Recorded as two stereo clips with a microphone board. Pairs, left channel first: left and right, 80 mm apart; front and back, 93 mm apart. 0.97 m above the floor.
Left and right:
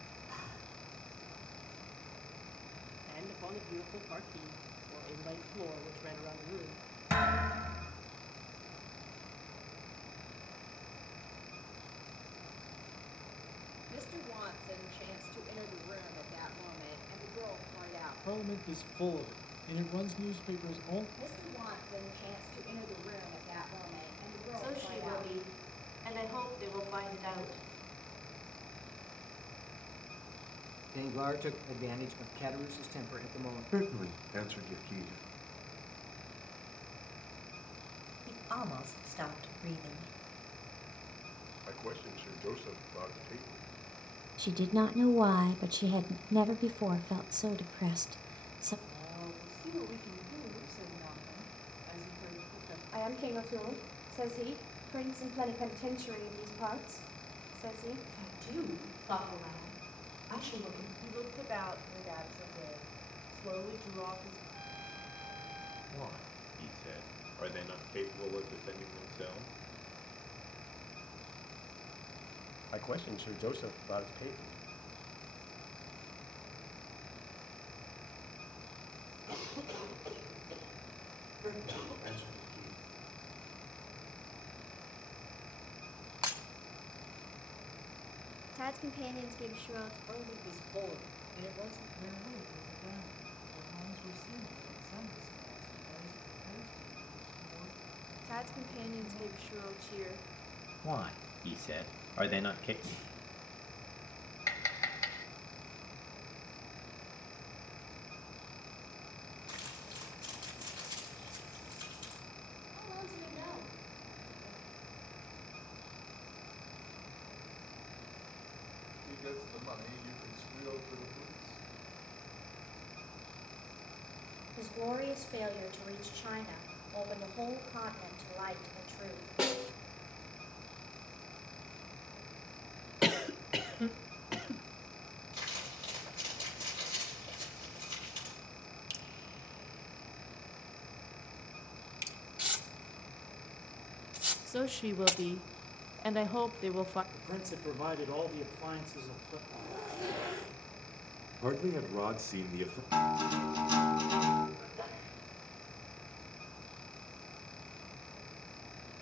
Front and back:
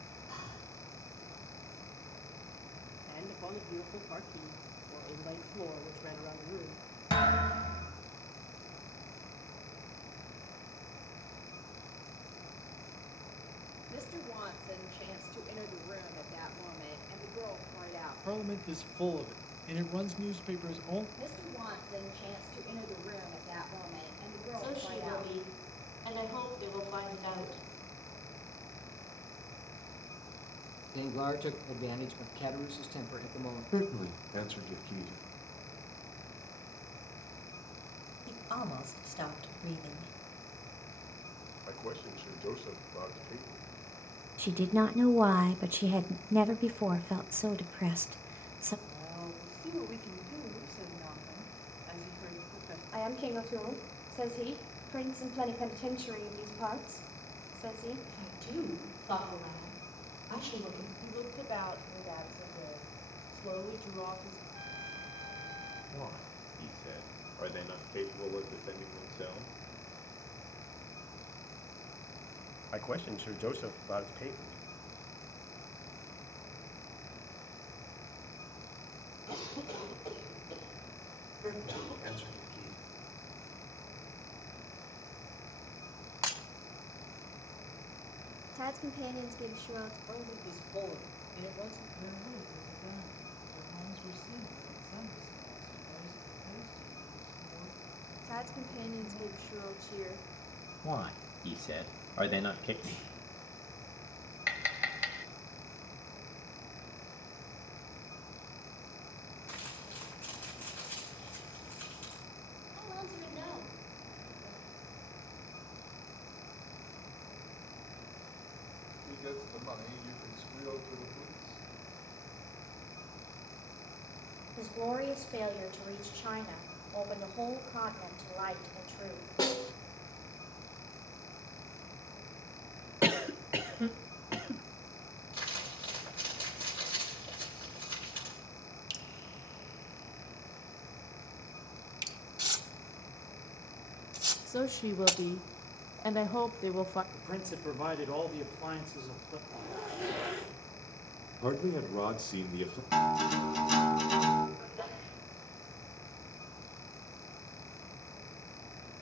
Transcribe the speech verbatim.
And upon the beautiful parquet, or inlaid floor, which ran around the room, Mister Watson chanced to enter the room at that moment, and the girl cried out, "Parliament is full of it, and it runs newspapers all..." Mister Watson chanced to enter the room at that moment, and the girl so cried out, "So she will be, and I hope they will find it out." Danglars took advantage of Caderousse's temper at the moment. "Certainly," answered Yaquita. He almost stopped breathing. "I questioned Sir Joseph about the paper." She did not know why, but she had never before felt so depressed. So "Well, we'll see what we can do," said Malcolm, as he heard the professor. "I am King O'Toole," says he, "Prince and Plenipotentiary of these parts," says he. "If I do," thought the lad, "I shall look at..." He looked about in an absent way, slowly drew off his... "Why," he said, "are they not capable of defending themselves?" "I questioned Sir Joseph about his paper." "Certainly," answered Yaquita. Tad's companions gave a shrill... "Parliament is full of it, and it runs..." There would with the diamond, for Hans was similar in some respects to those he proposed to use for... Tad's companions gave a shrill cheer. "Why," he said, "are they not capable..." "I'll answer it now," said Tad. "If he gets the money, you can squeal to the police." His glorious failure to reach China opened the whole continent to light and truth. "So she will be, and I hope they will find..." The prince had provided all the appliances of... Hardly had Rod seen the...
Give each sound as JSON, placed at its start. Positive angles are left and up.
{"t": 0.3, "sound": "breathing", "azimuth_deg": -45, "distance_m": 2.5}
{"t": 3.1, "sound": "a man speaking", "azimuth_deg": -30, "distance_m": 0.9}
{"t": 7.1, "sound": "a thud", "azimuth_deg": -35, "distance_m": 4.0}
{"t": 13.9, "sound": "a woman speaking", "azimuth_deg": -60, "distance_m": 2.0}
{"t": 18.2, "sound": "a man speaking", "azimuth_deg": 100, "distance_m": 0.6}
{"t": 21.2, "sound": "a woman speaking", "azimuth_deg": -115, "distance_m": 2.5}
{"t": 24.6, "sound": "a woman speaking", "azimuth_deg": -30, "distance_m": 6.5}
{"t": 30.9, "sound": "a man speaking", "azimuth_deg": -30, "distance_m": 1.2}
{"t": 33.7, "sound": "a man speaking", "azimuth_deg": -20, "distance_m": 1.0}
{"t": 38.3, "sound": "a woman speaking", "azimuth_deg": -20, "distance_m": 2.0}
{"t": 41.7, "sound": "a man speaking", "azimuth_deg": -20, "distance_m": 1.4}
{"t": 44.4, "sound": "a woman speaking", "azimuth_deg": -115, "distance_m": 0.6}
{"t": 48.9, "sound": "a woman speaking", "azimuth_deg": -110, "distance_m": 2.5}
{"t": 52.9, "sound": "a woman speaking", "azimuth_deg": -70, "distance_m": 3.5}
{"t": 58.1, "sound": "a woman speaking", "azimuth_deg": -55, "distance_m": 6.5}
{"t": 61.0, "sound": "a woman speaking", "azimuth_deg": -20, "distance_m": 2.0}
{"t": 64.5, "sound": "a trumpet", "azimuth_deg": -15, "distance_m": 1.1}
{"t": 65.9, "sound": "a man speaking", "azimuth_deg": 15, "distance_m": 0.9}
{"t": 72.7, "sound": "a man speaking", "azimuth_deg": 65, "distance_m": 0.6}
{"t": 79.3, "sound": "a cough", "azimuth_deg": -55, "distance_m": 5.0}
{"t": 81.4, "sound": "a man speaking", "azimuth_deg": -90, "distance_m": 5.0}
{"t": 86.2, "sound": "breaking glass", "azimuth_deg": -130, "distance_m": 1.5}
{"t": 88.5, "sound": "a woman speaking", "azimuth_deg": -160, "distance_m": 0.6}
{"t": 90.1, "sound": "a man speaking", "azimuth_deg": -50, "distance_m": 2.5}
{"t": 92.0, "sound": "a woman speaking", "azimuth_deg": -35, "distance_m": 6.5}
{"t": 98.2, "sound": "a woman speaking", "azimuth_deg": -15, "distance_m": 0.9}
{"t": 100.8, "sound": "a man speaking", "azimuth_deg": 25, "distance_m": 0.8}
{"t": 102.8, "sound": "a clunk", "azimuth_deg": -105, "distance_m": 9.5}
{"t": 104.5, "sound": "tapping", "azimuth_deg": 120, "distance_m": 1.0}
{"t": 109.5, "sound": "crumpling", "azimuth_deg": -70, "distance_m": 5.5}
{"t": 112.7, "sound": "a woman speaking", "azimuth_deg": -80, "distance_m": 7.0}
{"t": 118.9, "sound": "a man speaking", "azimuth_deg": -65, "distance_m": 4.0}
{"t": 124.6, "sound": "a woman speaking", "azimuth_deg": -65, "distance_m": 4.0}
{"t": 129.4, "sound": "a snare drum", "azimuth_deg": -10, "distance_m": 1.0}
{"t": 133.0, "sound": "a cough", "azimuth_deg": 180, "distance_m": 0.9}
{"t": 135.3, "sound": "crumpling", "azimuth_deg": -70, "distance_m": 6.0}
{"t": 138.9, "sound": "dripping", "azimuth_deg": -140, "distance_m": 0.7}
{"t": 142.4, "sound": "tearing paper", "azimuth_deg": -155, "distance_m": 1.0}
{"t": 144.5, "sound": "a woman speaking", "azimuth_deg": -5, "distance_m": 0.5}
{"t": 147.1, "sound": "a man speaking", "azimuth_deg": -75, "distance_m": 2.5}
{"t": 149.5, "sound": "a zipper", "azimuth_deg": -115, "distance_m": 4.0}
{"t": 151.4, "sound": "a man speaking", "azimuth_deg": -35, "distance_m": 1.2}
{"t": 152.9, "sound": "a guitar", "azimuth_deg": -95, "distance_m": 2.5}
{"t": 154.6, "sound": "a sneeze", "azimuth_deg": -90, "distance_m": 3.5}